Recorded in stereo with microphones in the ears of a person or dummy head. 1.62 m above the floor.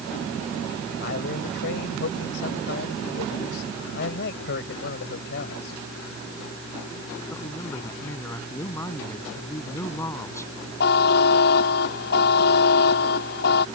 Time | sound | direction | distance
1.0 | a man speaking | 65° left (ahead or behind) | ?
7.3 | a man speaking | 20° left (ahead or behind) | ?
10.8 | a buzzer | 65° left (ahead or behind) | ?